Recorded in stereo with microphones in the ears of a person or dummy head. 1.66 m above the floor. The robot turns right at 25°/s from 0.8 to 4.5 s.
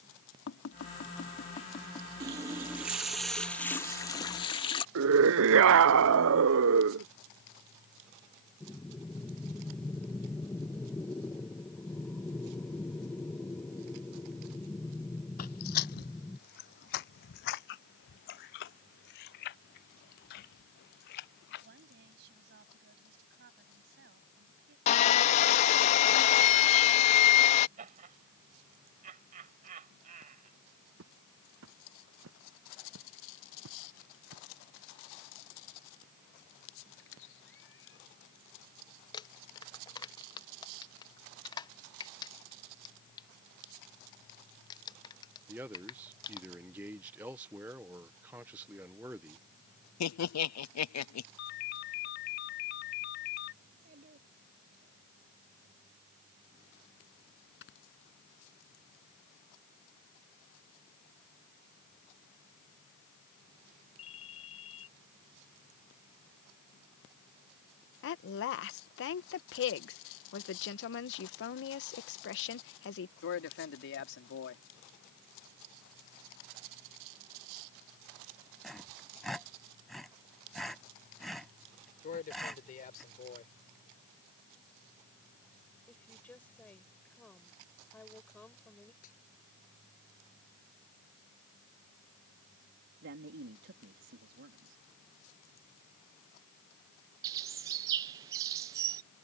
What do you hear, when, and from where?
0.5 s tapping: 50° left (ahead or behind); by 2.1 s 20° left (ahead or behind)
2.2 s a running tap: 25° right; by 4.8 s 30° left
5.0 s a scream: 80° right
8.6 s breathing: 10° left (ahead or behind)
15.4 s footsteps: 35° left (ahead or behind); by 21.6 s 45° left (ahead or behind)
21.6 s a woman speaking: 60° right (ahead or behind)
24.9 s sawing: 20° left (ahead or behind)
27.8 s laughter: 40° right (ahead or behind)
31.0 s footsteps: 70° right (ahead or behind); by 34.5 s 65° right (ahead or behind)
37.0 s a squeak: 75° left (ahead or behind)
39.1 s crumpling: 15° left (ahead or behind)
45.5 s a man speaking: 10° right (ahead or behind)
50.0 s laughter: 75° left (ahead or behind)
51.4 s a ringtone: 45° left (ahead or behind)
53.6 s a child speaking: 50° right (ahead or behind)
57.6 s snoring: 65° left (ahead or behind)
64.0 s a ringtone: 25° left (ahead or behind)
68.0 s a woman speaking: 70° left (ahead or behind)
73.2 s a man speaking: 50° left (ahead or behind)
78.6 s sawing: centre (ahead or behind)
82.0 s a man speaking: 45° left (ahead or behind)
85.9 s a woman speaking: 10° left (ahead or behind)
89.0 s a dropped coin: 45° left (ahead or behind)
93.0 s a man speaking: 55° right (ahead or behind)
97.2 s a bird: 20° right (ahead or behind)